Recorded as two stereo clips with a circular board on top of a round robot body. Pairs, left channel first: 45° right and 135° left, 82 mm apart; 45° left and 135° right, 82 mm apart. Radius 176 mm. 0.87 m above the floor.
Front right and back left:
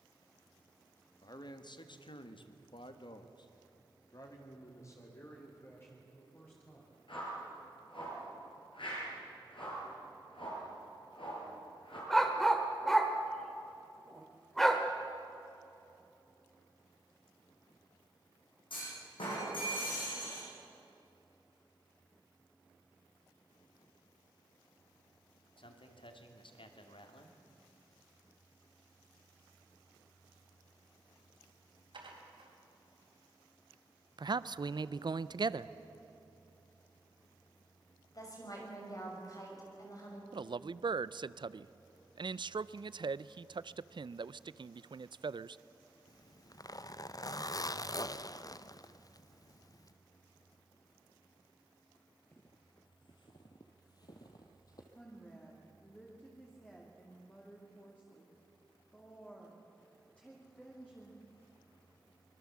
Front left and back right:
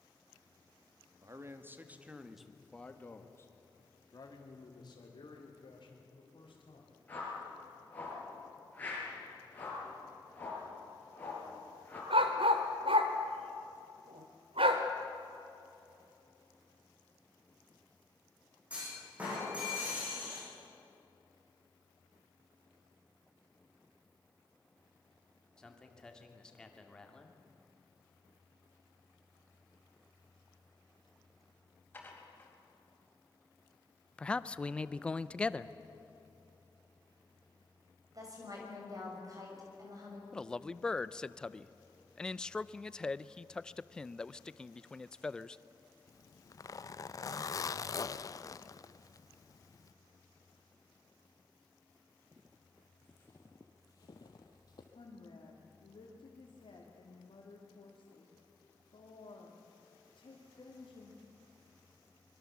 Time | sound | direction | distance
1.2 | a man speaking | 80° right | 1.7 m
7.1 | a whoosh | 25° right | 6 m
12.1 | a dog barking | 130° right | 1.1 m
18.7 | a clunk | 60° right | 9 m
25.6 | a man speaking | 35° right | 2 m
31.9 | dishes clattering | 115° left | 4 m
34.2 | a man speaking | 120° left | 0.7 m
38.1 | a woman speaking | 90° right | 6.5 m
40.3 | a man speaking | 125° left | 0.6 m
46.1 | a zipper | straight ahead | 0.7 m
52.3 | footsteps | 100° right | 0.9 m
55.0 | a woman speaking | 30° left | 2.5 m